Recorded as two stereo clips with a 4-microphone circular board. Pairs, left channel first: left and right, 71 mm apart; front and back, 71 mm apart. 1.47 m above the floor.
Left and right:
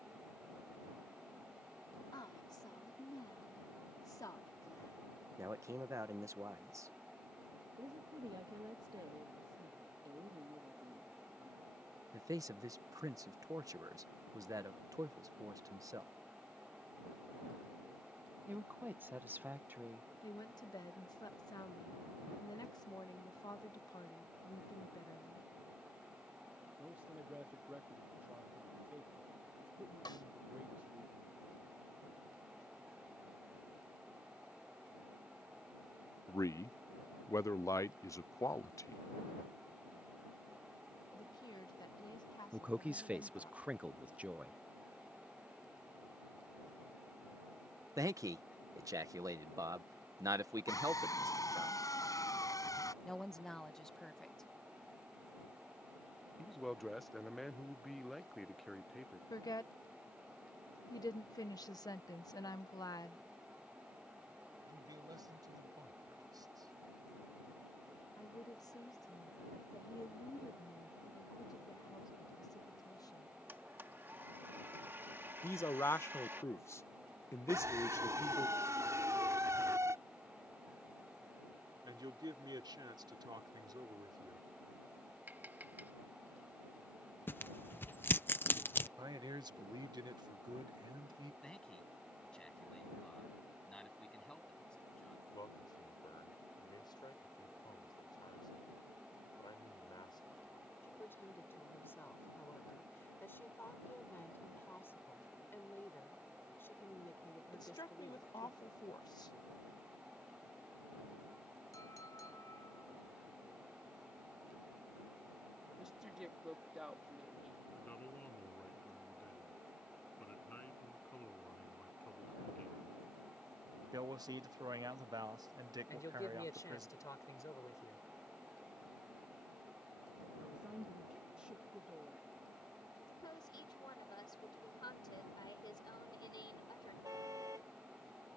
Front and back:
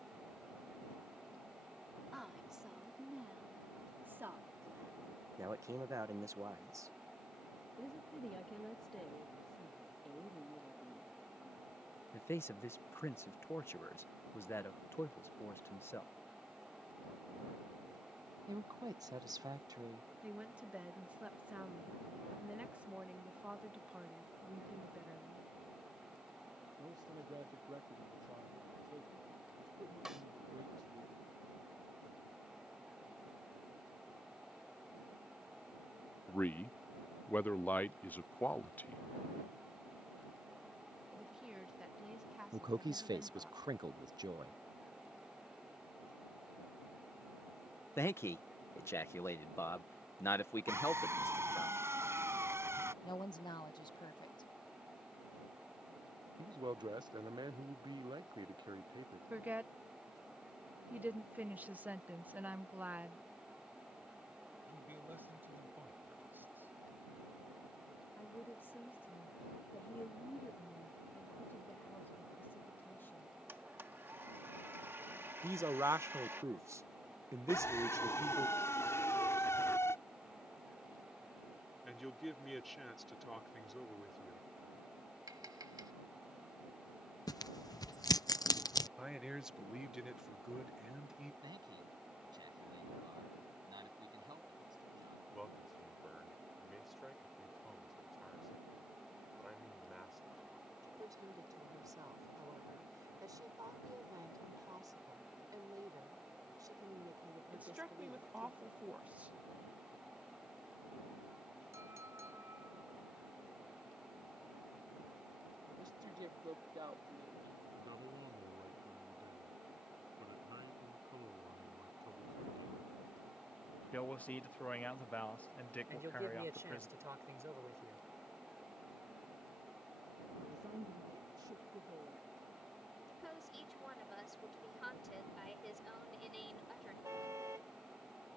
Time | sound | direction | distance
2.1 | a woman speaking | 95° left | ?
5.4 | a man speaking | 135° right | ?
7.8 | a woman speaking | 80° right | ?
12.1 | a man speaking | 55° right | ?
18.5 | a woman speaking | 150° right | ?
20.2 | a woman speaking | 110° left | ?
26.8 | a man speaking | 155° right | ?
30.1 | a snare drum | 95° left | ?
36.3 | a man speaking | 60° left | ?
41.1 | a woman speaking | 100° left | ?
42.5 | a man speaking | 160° right | ?
48.0 | a man speaking | 55° right | ?
50.7 | a scream | 125° left | ?
53.0 | a woman speaking | 5° left | ?
56.4 | a man speaking | 175° left | ?
59.3 | a woman speaking | 115° left | ?
64.7 | a man speaking | 115° right | ?
68.2 | a woman speaking | 60° left | ?
73.5 | a blender | 135° right | ?
75.4 | a man speaking | 135° left | ?
77.5 | a scream | 50° right | ?
81.8 | a man speaking | 90° right | ?
85.3 | tapping | 155° right | ?
87.3 | tearing paper | 30° left | ?
89.0 | a man speaking | 100° right | ?
91.4 | a man speaking | 165° left | ?
95.3 | a man speaking | 95° left | ?
100.8 | a woman speaking | 150° left | ?
107.5 | a woman speaking | 110° left | ?
111.7 | a clink | 130° left | ?
115.8 | a woman speaking | 170° right | ?
117.7 | a man speaking | 155° left | ?
123.9 | a man speaking | 70° right | ?
125.9 | a man speaking | 130° left | ?
130.4 | a woman speaking | 165° right | ?
133.1 | a woman speaking | 90° left | ?
137.0 | a car horn | 130° right | ?